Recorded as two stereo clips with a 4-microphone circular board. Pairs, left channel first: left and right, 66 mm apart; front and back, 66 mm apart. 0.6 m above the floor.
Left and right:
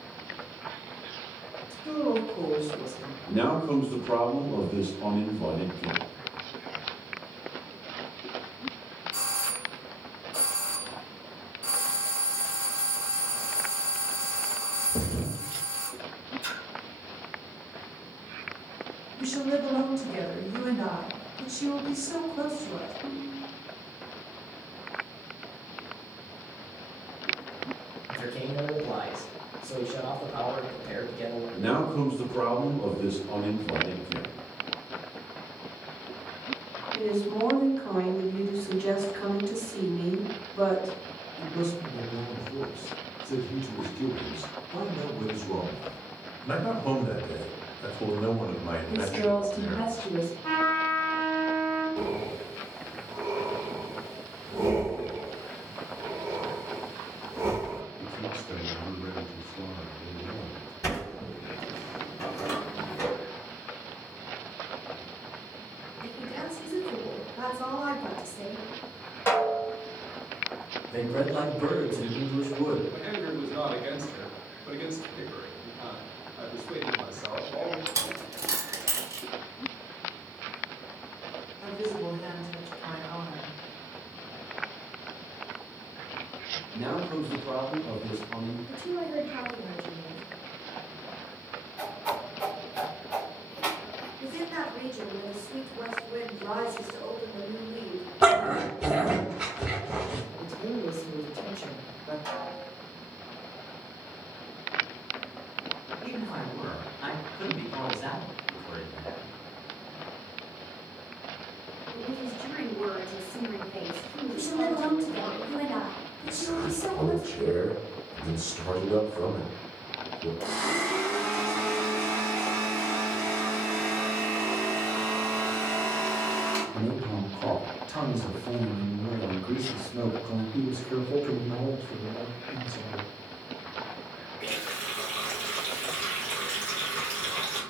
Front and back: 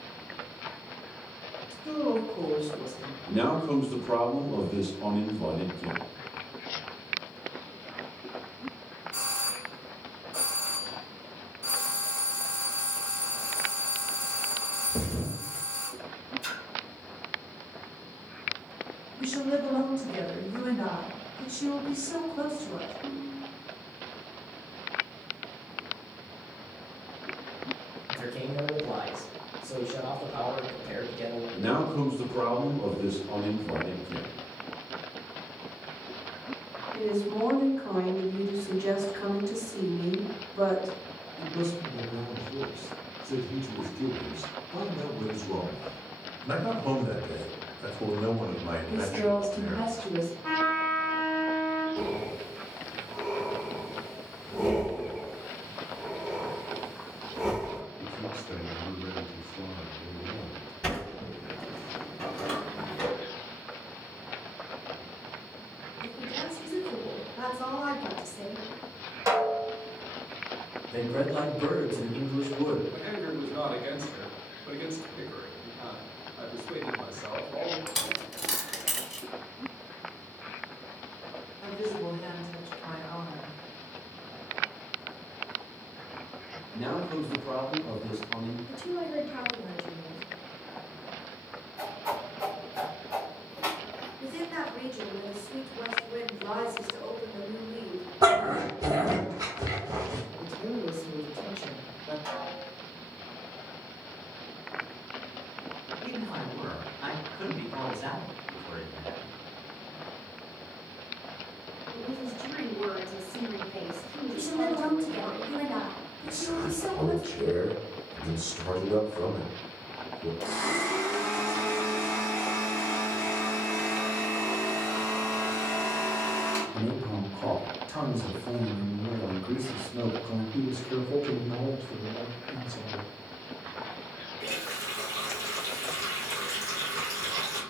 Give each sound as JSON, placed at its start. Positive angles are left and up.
{"t": 1.7, "sound": "a woman speaking", "azimuth_deg": 140, "distance_m": 0.8}
{"t": 3.3, "sound": "a man speaking", "azimuth_deg": 75, "distance_m": 0.6}
{"t": 9.1, "sound": "a doorbell", "azimuth_deg": 40, "distance_m": 1.7}
{"t": 14.9, "sound": "a thud", "azimuth_deg": 100, "distance_m": 0.7}
{"t": 16.4, "sound": "a splash", "azimuth_deg": -90, "distance_m": 1.3}
{"t": 19.2, "sound": "a woman speaking", "azimuth_deg": 0, "distance_m": 1.2}
{"t": 23.0, "sound": "a ringtone", "azimuth_deg": 120, "distance_m": 1.0}
{"t": 28.1, "sound": "a man speaking", "azimuth_deg": 165, "distance_m": 1.4}
{"t": 31.5, "sound": "a man speaking", "azimuth_deg": 165, "distance_m": 0.9}
{"t": 36.9, "sound": "a woman speaking", "azimuth_deg": 155, "distance_m": 1.8}
{"t": 41.4, "sound": "a man speaking", "azimuth_deg": 135, "distance_m": 1.6}
{"t": 46.4, "sound": "a man speaking", "azimuth_deg": 145, "distance_m": 0.7}
{"t": 48.9, "sound": "a woman speaking", "azimuth_deg": 70, "distance_m": 0.6}
{"t": 50.4, "sound": "a trumpet", "azimuth_deg": 85, "distance_m": 1.2}
{"t": 52.0, "sound": "breathing", "azimuth_deg": -95, "distance_m": 0.5}
{"t": 58.0, "sound": "a man speaking", "azimuth_deg": 40, "distance_m": 0.9}
{"t": 60.8, "sound": "a sliding door", "azimuth_deg": 75, "distance_m": 1.4}
{"t": 66.0, "sound": "a woman speaking", "azimuth_deg": -70, "distance_m": 1.0}
{"t": 69.3, "sound": "a snare drum", "azimuth_deg": 145, "distance_m": 0.7}
{"t": 70.9, "sound": "a man speaking", "azimuth_deg": 45, "distance_m": 1.0}
{"t": 72.9, "sound": "a man speaking", "azimuth_deg": -145, "distance_m": 0.7}
{"t": 77.9, "sound": "a dropped coin", "azimuth_deg": -90, "distance_m": 0.6}
{"t": 81.6, "sound": "a woman speaking", "azimuth_deg": 5, "distance_m": 0.6}
{"t": 86.7, "sound": "a man speaking", "azimuth_deg": -80, "distance_m": 1.1}
{"t": 88.7, "sound": "a woman speaking", "azimuth_deg": -80, "distance_m": 0.7}
{"t": 91.8, "sound": "a whoosh", "azimuth_deg": 160, "distance_m": 1.3}
{"t": 94.2, "sound": "a woman speaking", "azimuth_deg": -120, "distance_m": 0.7}
{"t": 98.2, "sound": "a dog barking", "azimuth_deg": -170, "distance_m": 0.6}
{"t": 100.4, "sound": "a man speaking", "azimuth_deg": 115, "distance_m": 1.9}
{"t": 102.2, "sound": "a snare drum", "azimuth_deg": 110, "distance_m": 1.9}
{"t": 106.0, "sound": "a man speaking", "azimuth_deg": -175, "distance_m": 0.8}
{"t": 111.9, "sound": "a woman speaking", "azimuth_deg": 145, "distance_m": 1.4}
{"t": 114.3, "sound": "a woman speaking", "azimuth_deg": 125, "distance_m": 1.1}
{"t": 116.2, "sound": "a man speaking", "azimuth_deg": 125, "distance_m": 1.8}
{"t": 120.4, "sound": "a blender", "azimuth_deg": 30, "distance_m": 1.3}
{"t": 126.7, "sound": "a man speaking", "azimuth_deg": -160, "distance_m": 0.8}
{"t": 130.5, "sound": "a man speaking", "azimuth_deg": 55, "distance_m": 0.6}
{"t": 134.4, "sound": "a running tap", "azimuth_deg": 155, "distance_m": 1.1}